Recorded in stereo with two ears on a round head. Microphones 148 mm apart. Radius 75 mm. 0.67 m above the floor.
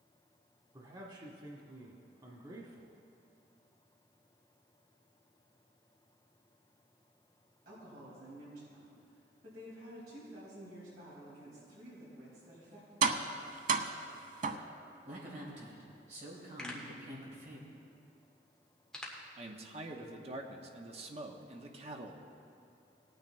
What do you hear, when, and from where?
0.7 s a man speaking: 25° right (ahead or behind), 1.2 m
7.7 s a woman speaking: 55° right (ahead or behind), 5 m
13.0 s tapping: 50° right (ahead or behind), 0.7 m
15.1 s a man speaking: 45° right (ahead or behind), 3.5 m
16.6 s a pop: 5° left (ahead or behind), 1.5 m
19.4 s a man speaking: 35° right (ahead or behind), 1.0 m